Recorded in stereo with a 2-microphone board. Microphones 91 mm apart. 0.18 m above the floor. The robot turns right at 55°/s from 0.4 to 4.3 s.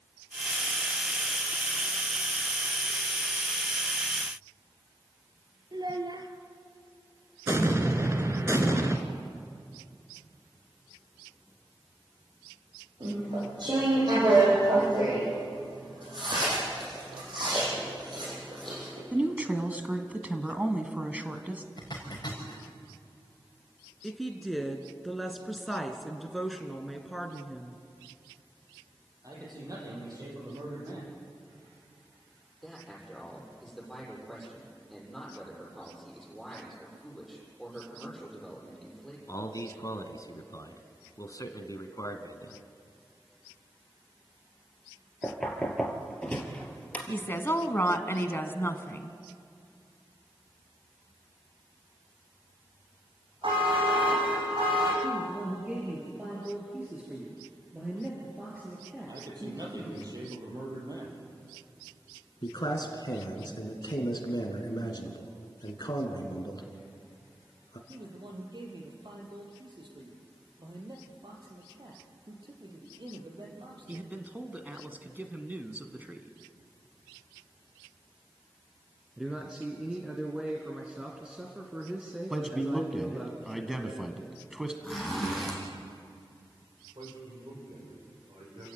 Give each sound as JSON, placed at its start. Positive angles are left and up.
{"t": 5.7, "sound": "a child speaking", "side_deg": -55, "distance_m": 2.0}
{"t": 7.5, "sound": "an explosion", "side_deg": -30, "distance_m": 1.7}
{"t": 13.0, "sound": "chewing", "side_deg": -55, "distance_m": 7.5}
{"t": 19.1, "sound": "a woman speaking", "side_deg": -15, "distance_m": 1.5}
{"t": 21.8, "sound": "a zipper", "side_deg": 50, "distance_m": 6.5}
{"t": 24.0, "sound": "a woman speaking", "side_deg": 0, "distance_m": 1.7}
{"t": 29.2, "sound": "a man speaking", "side_deg": -45, "distance_m": 7.5}
{"t": 32.6, "sound": "a man speaking", "side_deg": 5, "distance_m": 7.5}
{"t": 39.3, "sound": "a man speaking", "side_deg": 40, "distance_m": 1.7}
{"t": 45.2, "sound": "knocking", "side_deg": 15, "distance_m": 2.5}
{"t": 47.1, "sound": "a woman speaking", "side_deg": 25, "distance_m": 1.4}
{"t": 53.4, "sound": "a buzzer", "side_deg": -75, "distance_m": 6.5}
{"t": 55.0, "sound": "a man speaking", "side_deg": -15, "distance_m": 3.5}
{"t": 59.1, "sound": "a man speaking", "side_deg": -45, "distance_m": 6.0}
{"t": 62.4, "sound": "a man speaking", "side_deg": 50, "distance_m": 2.5}
{"t": 67.9, "sound": "a man speaking", "side_deg": -55, "distance_m": 4.5}
{"t": 73.9, "sound": "a man speaking", "side_deg": -20, "distance_m": 1.5}
{"t": 79.2, "sound": "a man speaking", "side_deg": -10, "distance_m": 1.7}
{"t": 82.3, "sound": "a man speaking", "side_deg": -5, "distance_m": 1.7}
{"t": 84.8, "sound": "a zipper", "side_deg": 5, "distance_m": 5.0}
{"t": 87.0, "sound": "a man speaking", "side_deg": -60, "distance_m": 10.0}